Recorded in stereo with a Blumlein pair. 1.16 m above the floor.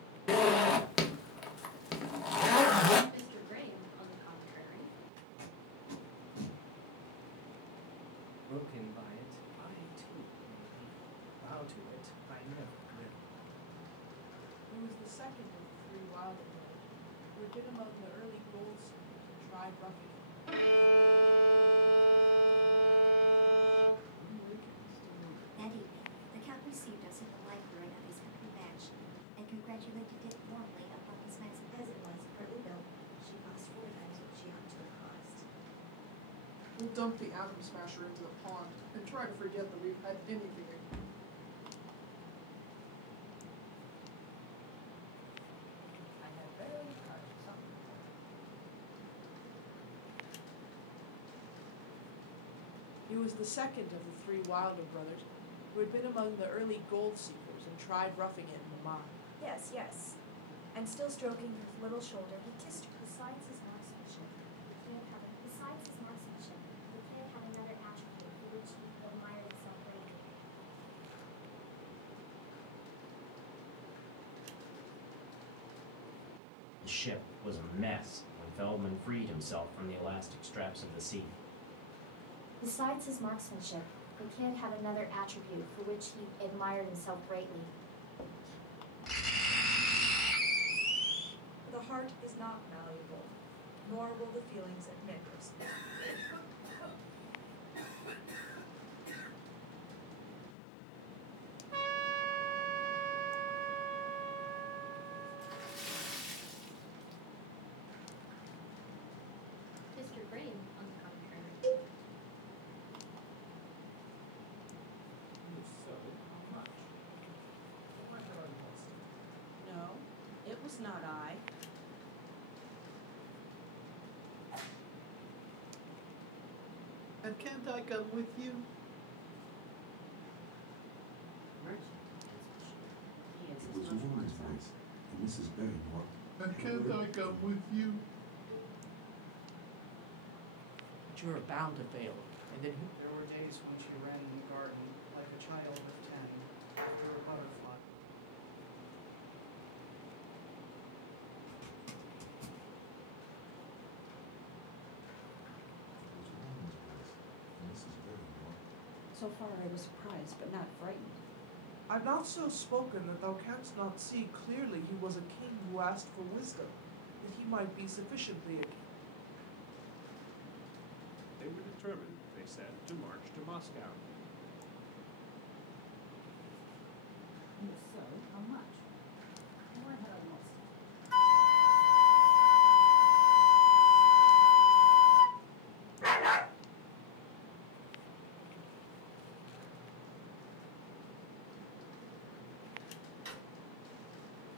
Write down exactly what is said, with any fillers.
Graham, on the contrary, broken by it, I too bow to it, I never will. It was the second of the three wild men, who had been among the early goldsmiths and tried roughing it. That evening, the Count received us in the library of his country mansion, and congratulated Dick warmly upon his massive as it was, partly built. She cost four times what she ought to have cost. We'll dump the atom smasher into the pond, and try to forget that we've had anything. I have barely touched something. He was the second of the three Wilder brothers, who had been among the early gold seekers and tried roughing it in the mine. Yes, yes. And still stroking his little shoulder, he kissed her. Besides his marksmanship, we can't have it. Besides his marksmanship, we can't have another attribute for which he admired himself greatly. The ship was a mess when Feldman freed himself from the elastic straps of the sea. Besides his marksmanship, we can't have another attribute for which he admired himself greatly. The heart is not malleable, nor will the feelings admit of speech. Mister Graham, on the contrary. So, how much? What have I lost? No, it was not I. And can't I come with you? It was Warren's voice, and Missus Barrymore. And can't I come with you? But you are bound to fail. And then there were days when she ran in the garden like a child of ten, after a butterfly. So far I was surprised, but not frightened. I've not so spoken that thou canst not see clearly he was a king who asked for wisdom, that he might be sufficiently a king. They were determined, they said, to march to Moscow. If so, how much? Where had I lost it?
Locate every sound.
0.3 s a zipper: 15° left, 0.6 m
3.1 s a woman speaking: 55° right, 0.9 m
5.2 s tape being pulled: 55° right, 1.0 m
8.5 s a man speaking: 45° right, 1.0 m
14.7 s a woman speaking: 50° right, 2.5 m
20.5 s a violin: 20° right, 1.1 m
24.1 s a man speaking: 55° left, 0.5 m
25.6 s a woman speaking: 35° right, 1.4 m
31.7 s a woman speaking: 10° right, 1.6 m
36.8 s a woman speaking: 35° right, 1.3 m
40.9 s a cupboard door: 15° right, 0.6 m
46.2 s a man speaking: 5° left, 1.3 m
53.1 s a woman speaking: 55° left, 0.5 m
59.4 s a woman speaking: 5° right, 1.3 m
63.0 s a woman speaking: 50° right, 2 m
65.4 s a woman speaking: 55° right, 1.8 m
76.8 s a man speaking: 15° right, 2 m
82.6 s a woman speaking: 45° right, 2.5 m
88.2 s writing: 5° right, 1.5 m
91.7 s a woman speaking: 10° right, 1.6 m
95.6 s a cough: 50° right, 1.0 m
101.7 s a trumpet: 50° right, 0.6 m
105.4 s a splash: 5° right, 1.0 m
110.0 s a woman speaking: 25° right, 0.7 m
111.6 s a cowbell: 35° right, 2.5 m
115.4 s a man speaking: 45° right, 2 m
119.6 s a woman speaking: 30° right, 0.8 m
124.4 s a crack: 50° right, 0.8 m
127.2 s a man speaking: 30° right, 0.7 m
131.6 s a man speaking: 40° right, 1.2 m
133.6 s a man speaking: 25° right, 1.3 m
136.4 s a man speaking: 30° right, 1.0 m
138.5 s a cowbell: 60° right, 1.2 m
141.1 s a woman speaking: 40° right, 0.6 m
142.9 s a man speaking: 70° right, 0.8 m
146.8 s dishes clattering: 65° right, 0.7 m
151.5 s a zipper: 50° right, 1.4 m
156.0 s a man speaking: 25° left, 0.8 m
159.1 s a woman speaking: 40° left, 0.6 m
161.9 s a woman speaking: 55° right, 0.6 m
171.4 s a man speaking: 15° right, 0.7 m
177.6 s a man speaking: 20° right, 1.9 m
181.1 s a flute: 10° left, 0.7 m
186.0 s a dog barking: 5° right, 2.0 m
193.2 s a drawer: 50° right, 2 m